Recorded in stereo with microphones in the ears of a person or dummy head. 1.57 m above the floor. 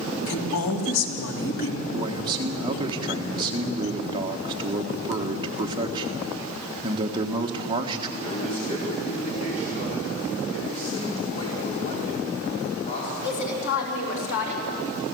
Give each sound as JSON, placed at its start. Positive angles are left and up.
{"t": 0.3, "sound": "a woman speaking", "side_deg": 85, "distance_m": 3.0}
{"t": 1.9, "sound": "a man speaking", "side_deg": -25, "distance_m": 1.5}
{"t": 8.2, "sound": "a man speaking", "side_deg": 35, "distance_m": 4.5}
{"t": 13.2, "sound": "a woman speaking", "side_deg": 75, "distance_m": 4.5}